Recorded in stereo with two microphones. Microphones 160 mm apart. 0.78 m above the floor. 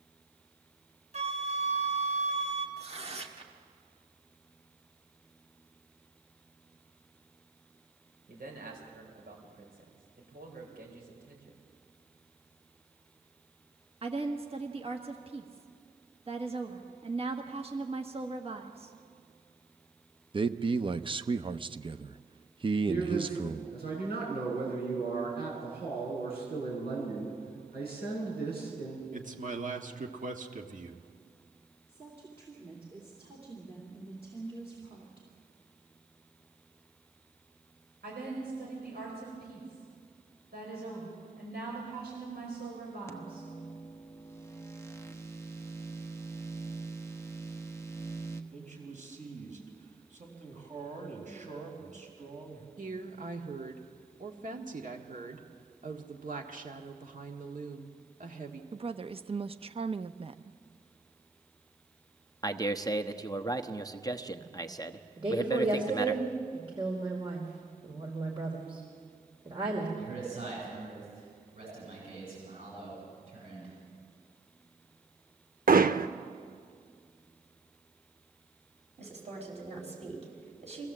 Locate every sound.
1.1 s a flute: 45° right (ahead or behind), 1.1 m
2.8 s tearing paper: 40° right (ahead or behind), 1.5 m
8.3 s a man speaking: 65° right (ahead or behind), 4.5 m
14.0 s a woman speaking: 35° right (ahead or behind), 1.4 m
20.3 s a man speaking: 30° right (ahead or behind), 0.6 m
22.9 s a man speaking: 80° right, 8 m
29.1 s a man speaking: 55° right (ahead or behind), 1.5 m
31.9 s a woman speaking: 35° right (ahead or behind), 2.5 m
38.0 s a woman speaking: 80° right, 4.5 m
43.1 s a microwave: 15° left (ahead or behind), 0.9 m
48.5 s a man speaking: 50° right (ahead or behind), 4.5 m
52.8 s a woman speaking: 55° right (ahead or behind), 1.7 m
58.7 s a woman speaking: 35° right (ahead or behind), 0.5 m
62.4 s a man speaking: 25° left (ahead or behind), 0.9 m
65.2 s a woman speaking: 35° right (ahead or behind), 2.5 m
70.0 s a man speaking: 55° right (ahead or behind), 8 m
75.7 s hammering: 65° right (ahead or behind), 0.6 m
79.0 s a woman speaking: 45° right (ahead or behind), 4.5 m